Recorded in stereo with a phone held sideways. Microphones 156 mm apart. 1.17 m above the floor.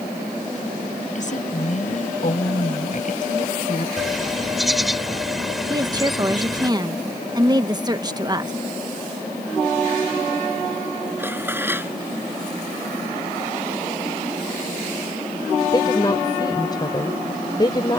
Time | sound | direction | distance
1.1 | a woman speaking | 55° left (ahead or behind) | ?
4.0 | a bird | centre (ahead or behind) | ?
5.7 | a woman speaking | 25° right (ahead or behind) | ?
11.2 | dishes clattering | 15° right (ahead or behind) | ?
15.7 | a woman speaking | 25° left (ahead or behind) | ?